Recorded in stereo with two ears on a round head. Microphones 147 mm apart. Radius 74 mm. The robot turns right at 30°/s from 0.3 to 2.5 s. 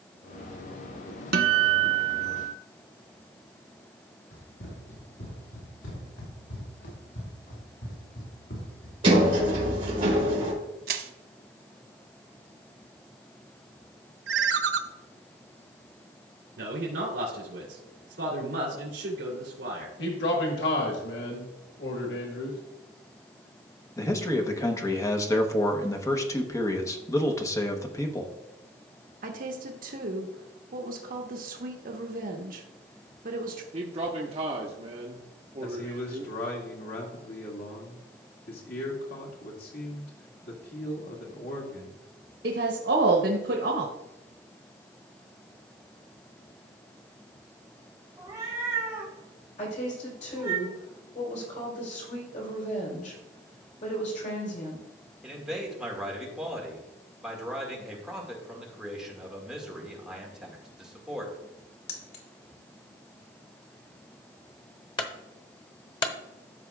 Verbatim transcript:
No, he had not lost his wits. His father must and should go to the squire. Keep dropping ties, men, ordered Andrews. The history of the country has, therefore, in the first two periods, little to say of the people. I tasted, too, what was called the sweet of revenge, but it was true. Keep dropping ties, men, ordered As he Andrews. was striding rapidly along, his ear caught what seemed the peal of an organ. It has all been put off. I tasted, too, what was called the sweet of revenge, but it was transient. It invades my right of equality. By deriving a profit from the creation of a misery I am taxed to support.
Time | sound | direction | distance
1.3 | a guitar | 110° right | 1.1 m
4.3 | running footsteps | 55° left (ahead or behind) | 4.5 m
9.0 | a sliding door | 35° right (ahead or behind) | 4 m
10.9 | crushing | 60° right (ahead or behind) | 0.8 m
14.3 | a ringtone | 80° right | 0.7 m
16.6 | a man speaking | 75° right (ahead or behind) | 3 m
20.0 | a man speaking | 75° left (ahead or behind) | 1.5 m
24.0 | a man speaking | 20° left (ahead or behind) | 1.0 m
29.2 | a woman speaking | 55° right (ahead or behind) | 1.2 m
33.7 | a man speaking | 35° right (ahead or behind) | 0.9 m
35.6 | a man speaking | 65° left (ahead or behind) | 2 m
42.4 | a woman speaking | 75° right (ahead or behind) | 1.2 m
48.2 | a cat meowing | 20° right (ahead or behind) | 4 m
49.6 | a woman speaking | 50° left (ahead or behind) | 4.5 m
55.2 | a man speaking | 5° right (ahead or behind) | 1.9 m
61.9 | keys jangling | 80° left | 1.9 m
65.0 | a clunk | 30° left (ahead or behind) | 1.0 m